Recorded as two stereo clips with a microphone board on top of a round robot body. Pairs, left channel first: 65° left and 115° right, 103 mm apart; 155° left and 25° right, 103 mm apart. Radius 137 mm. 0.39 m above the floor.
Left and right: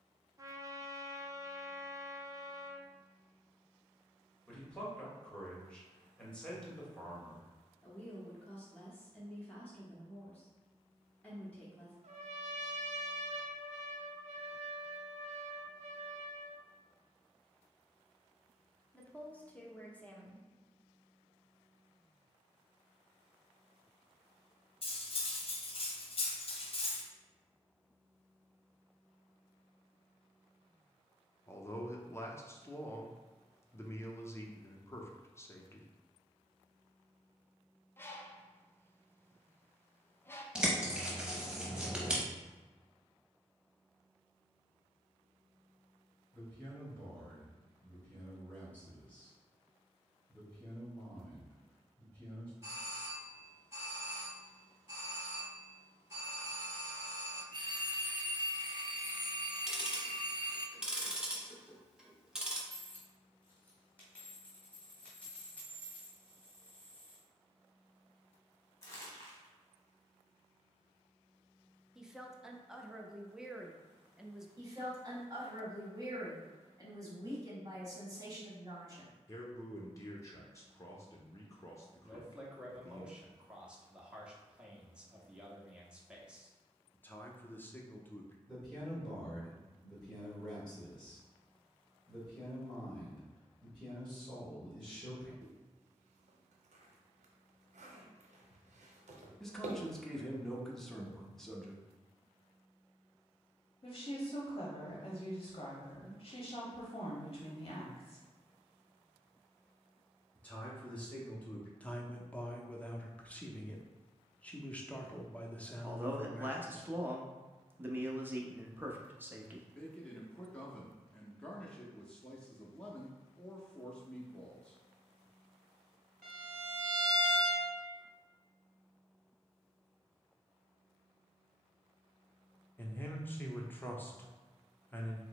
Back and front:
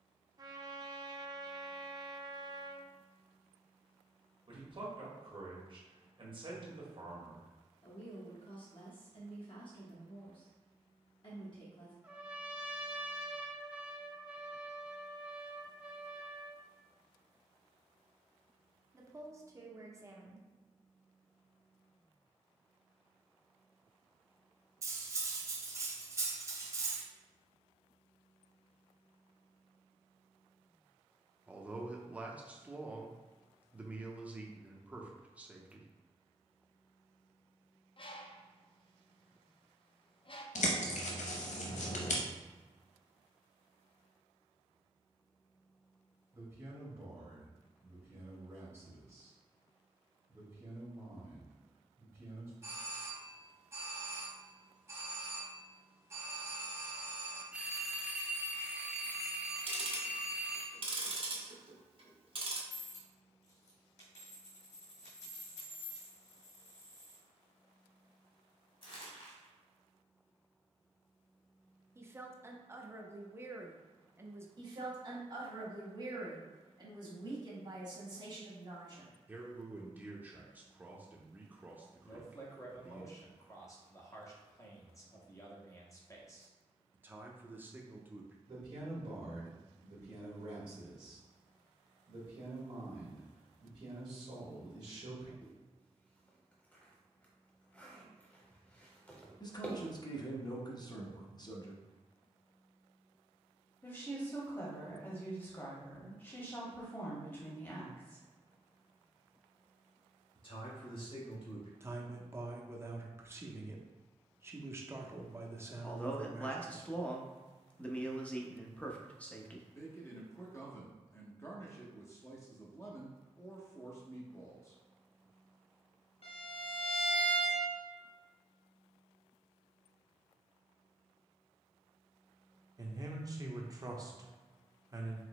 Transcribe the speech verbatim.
But he plucked up courage and said to the farmer, "A wheel would cost less and be faster than a horse, and would take less." The poles, too, were examined. Although it lasts long, the meal is eaten in perfect safety. The piano bard, the piano rhapsodist, the piano mime, the piano's... He felt unutterably weary and was he felt unutterably weary and was weakened by a sensation of nausea. Caribou and deer tracks crossed and recrossed the cliff. No flicker of emotion crossed the harsh plains of the other man's face. Time for the signal to appear. The piano bard, the piano rhapsodist, the piano mime, the piano soul is Chopin. His conscience gave him no concern about the subject. If she is so clever as you describe her, she shall perform between the acts. Time for the signal to appear. Time went by without her perceiving it. She was startled by the sound. Although it lasts long, the meal is eaten in perfect safety. Bake it in a quick oven and garnish it with slices of lemon or force meatballs. In him she would trust, and in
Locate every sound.
0.4 s a trumpet: 65° right, 0.7 m
4.5 s a man speaking: 10° right, 1.5 m
7.8 s a woman speaking: 140° left, 1.1 m
12.0 s a trumpet: 100° right, 0.6 m
18.9 s a woman speaking: straight ahead, 1.0 m
24.8 s cutlery clinking: 40° left, 0.8 m
31.5 s a man speaking: 40° left, 0.8 m
38.0 s a bird: 135° left, 0.6 m
40.5 s a bird: 165° left, 0.5 m
46.3 s a man speaking: 10° left, 1.5 m
52.6 s a doorbell: 70° right, 1.9 m
57.5 s a phone ringing: 95° right, 0.9 m
59.7 s ticking: 30° right, 1.2 m
62.7 s a dropped coin: 145° left, 1.1 m
68.8 s crumpling: 130° left, 1.6 m
72.0 s a woman speaking: 35° right, 0.8 m
74.6 s a woman speaking: 65° right, 1.8 m
79.3 s a man speaking: 35° left, 0.8 m
82.0 s a man speaking: 175° left, 1.3 m
86.9 s a man speaking: 20° left, 0.8 m
88.5 s a man speaking: 10° right, 1.5 m
95.4 s a zipper: 125° right, 0.7 m
99.4 s a man speaking: 155° left, 1.0 m
103.8 s a woman speaking: 105° left, 1.1 m
110.3 s a man speaking: 145° left, 1.9 m
111.8 s a man speaking: 5° left, 0.9 m
115.8 s a man speaking: 145° right, 0.8 m
119.8 s a man speaking: 140° left, 1.0 m
126.2 s a violin: 150° left, 1.9 m
132.8 s a man speaking: 5° left, 1.0 m